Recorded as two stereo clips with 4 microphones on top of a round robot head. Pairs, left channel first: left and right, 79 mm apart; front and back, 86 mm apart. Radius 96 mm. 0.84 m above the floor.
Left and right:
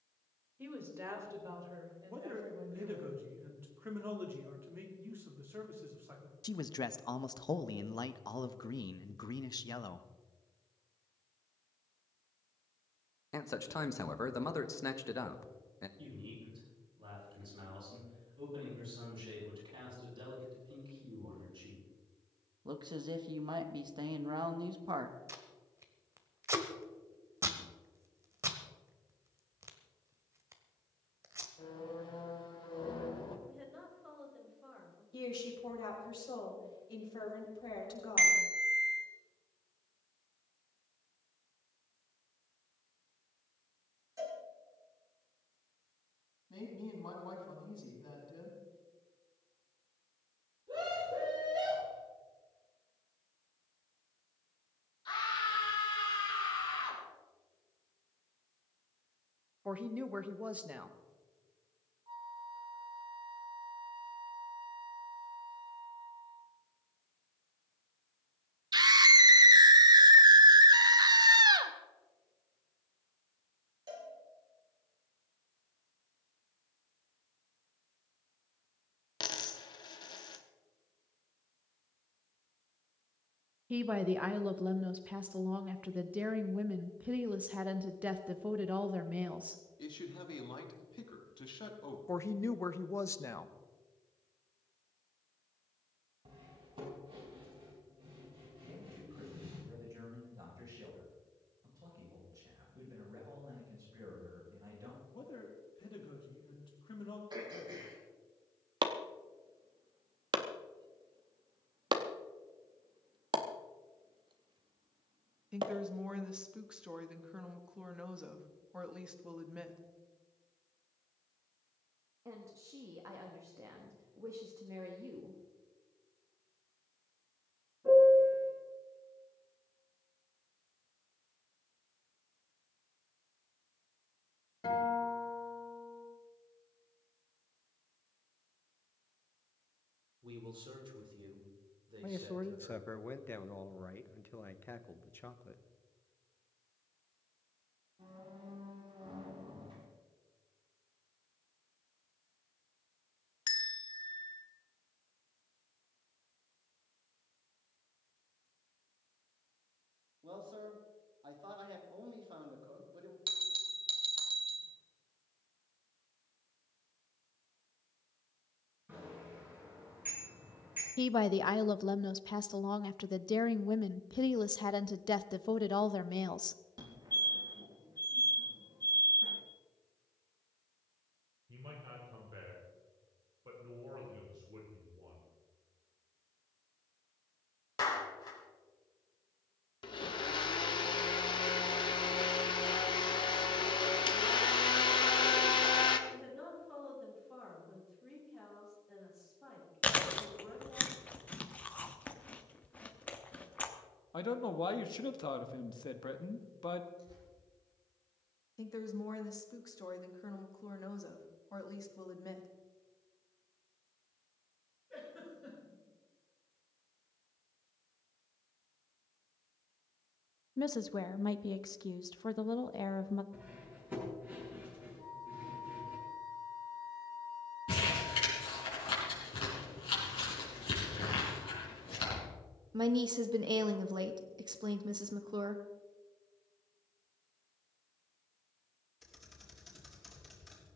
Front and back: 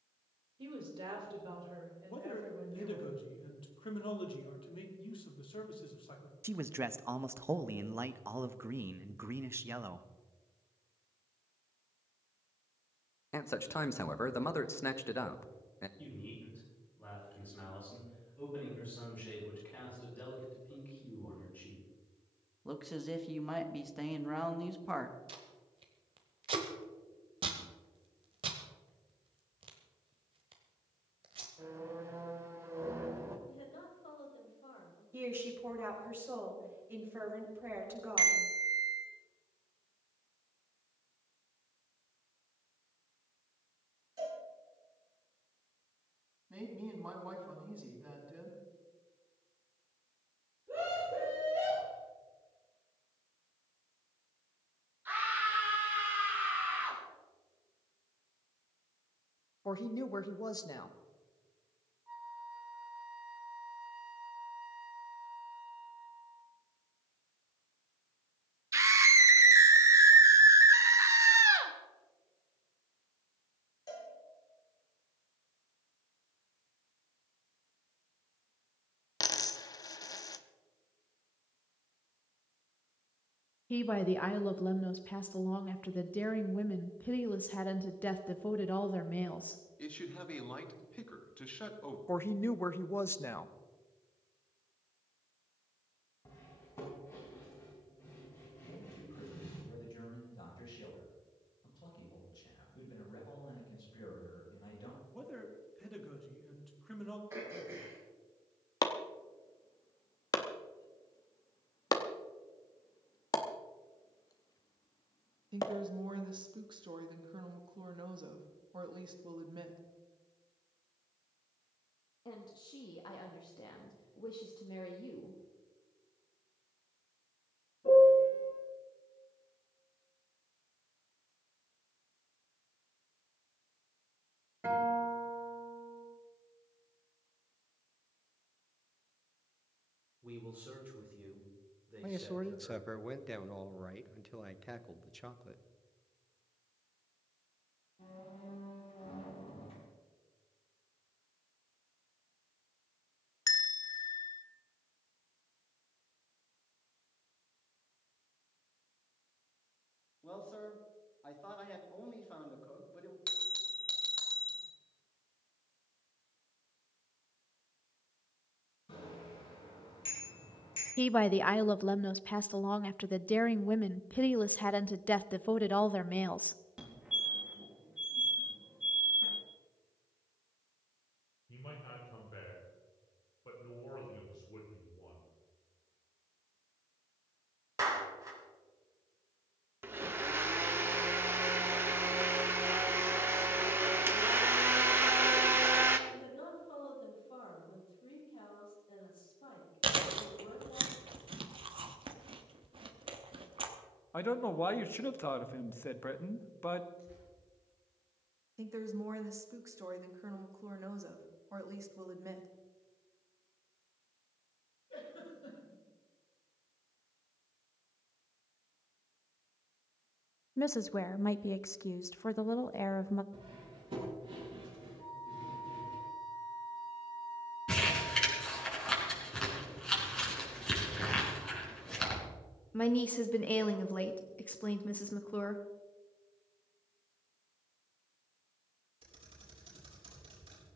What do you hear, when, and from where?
0.6 s a woman speaking: 155° right, 3.5 m; by 3.1 s 110° right, 4 m
2.1 s a man speaking: 25° right, 2.5 m
6.4 s a man speaking: 120° left, 0.9 m
13.3 s a man speaking: 50° left, 1.0 m
16.0 s a man speaking: 75° right, 9 m
22.6 s a man speaking: 95° right, 1.3 m
25.3 s tape being pulled: 145° right, 1.2 m
31.6 s a squeak: 115° left, 1.8 m
33.5 s a woman speaking: 5° right, 4 m
35.1 s a woman speaking: 115° left, 5 m
38.2 s a bell: 155° right, 3 m
44.2 s a cowbell: 135° right, 8 m
46.5 s a woman speaking: 105° left, 7.5 m
50.7 s a scream: 115° right, 8 m
55.0 s a scream: 110° left, 3.5 m
59.6 s a woman speaking: 20° right, 1.1 m
62.1 s a flute: 105° right, 1.0 m
68.7 s a scream: 125° right, 1.2 m
73.9 s a cowbell: 55° right, 3 m
79.2 s a dropped coin: 45° left, 0.7 m
83.7 s a woman speaking: 45° right, 0.9 m
89.8 s a man speaking: 75° left, 2 m
92.1 s a woman speaking: 50° left, 0.8 m
96.2 s cutlery clinking: 65° right, 4.5 m
98.6 s a man speaking: 40° right, 5.5 m
105.1 s a man speaking: 85° left, 2.5 m
107.3 s throat clearing: 120° right, 5 m
108.8 s chopping: 55° right, 0.8 m
115.5 s a woman speaking: 165° right, 1.7 m
122.2 s a woman speaking: 40° right, 1.4 m
127.8 s a piano: 20° right, 7 m
134.6 s a guitar: 115° left, 6.5 m
140.2 s a man speaking: 110° right, 3 m
142.0 s a man speaking: 85° left, 1.0 m
148.0 s a squeak: 40° right, 1.3 m
153.5 s a bell: 50° left, 0.5 m
160.2 s a man speaking: 80° right, 2.5 m
163.3 s a bell: 80° right, 1.4 m
168.9 s a bicycle bell: 20° right, 7.5 m
171.0 s a woman speaking: 70° left, 0.5 m
176.8 s a fire alarm: 105° right, 3.5 m
181.5 s a man speaking: 50° right, 3 m
187.8 s a clap: 125° left, 4 m
189.8 s a blender: 110° left, 1.3 m
196.1 s a woman speaking: 5° right, 7.5 m
199.8 s chewing: 165° left, 1.4 m
204.1 s a man speaking: 65° left, 1.2 m
207.0 s tearing paper: 110° right, 6.5 m
208.6 s a woman speaking: 125° left, 2 m
214.9 s a giggle: 5° right, 5 m
220.6 s a woman speaking: 55° left, 0.7 m
223.3 s cutlery clinking: 155° right, 8 m
225.0 s a flute: 50° right, 8 m
227.7 s crumpling: 80° left, 4.5 m
232.7 s a woman speaking: 75° right, 1.2 m
239.0 s typing on a keyboard: straight behind, 6.5 m